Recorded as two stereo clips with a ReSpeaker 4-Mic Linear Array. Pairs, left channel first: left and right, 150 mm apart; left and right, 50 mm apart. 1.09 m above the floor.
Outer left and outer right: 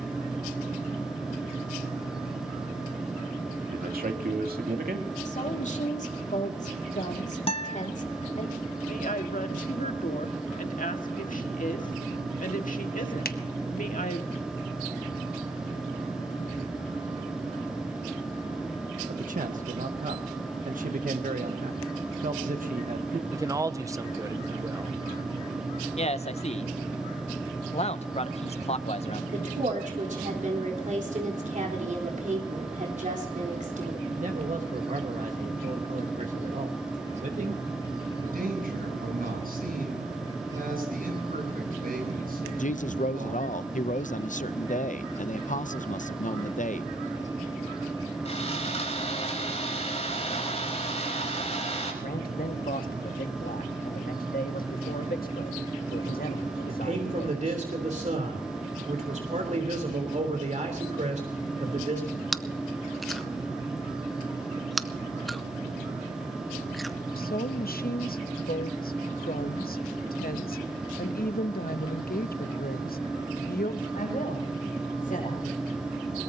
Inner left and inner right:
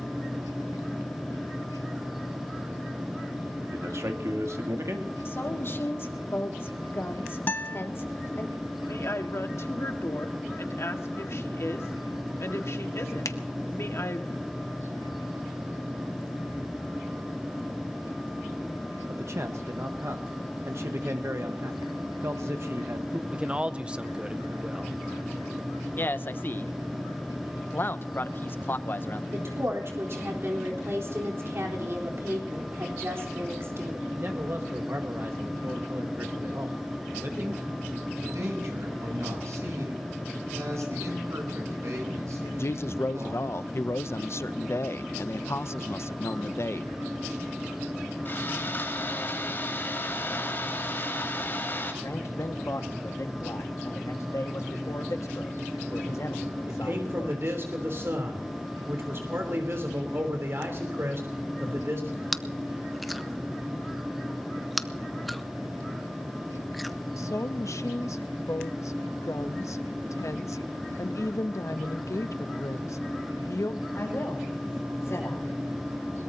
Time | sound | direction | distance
3.7 | a man speaking | 75° right (ahead or behind) | 2.5 m
5.2 | a woman speaking | 50° left (ahead or behind) | 2.5 m
7.5 | a guitar | 40° left (ahead or behind) | 0.6 m
8.8 | a woman speaking | 60° left (ahead or behind) | 1.7 m
13.2 | a finger snap | 85° left | 0.9 m
19.1 | a man speaking | 65° right (ahead or behind) | 1.3 m
23.3 | a man speaking | 20° right (ahead or behind) | 0.7 m
26.0 | a man speaking | 45° left (ahead or behind) | 0.8 m
29.3 | a woman speaking | 55° right (ahead or behind) | 4 m
34.1 | a man speaking | 55° right (ahead or behind) | 1.5 m
38.2 | a man speaking | 70° right (ahead or behind) | 9.5 m
42.5 | a woman speaking | 55° left (ahead or behind) | 0.5 m
48.2 | sawing | 40° left (ahead or behind) | 5 m
52.0 | a man speaking | 70° left (ahead or behind) | 1.7 m
56.7 | a man speaking | 55° right (ahead or behind) | 3.5 m
62.3 | chewing | centre (ahead or behind) | 0.7 m
67.2 | a woman speaking | 80° left | 0.9 m
73.9 | a woman speaking | 60° left (ahead or behind) | 6 m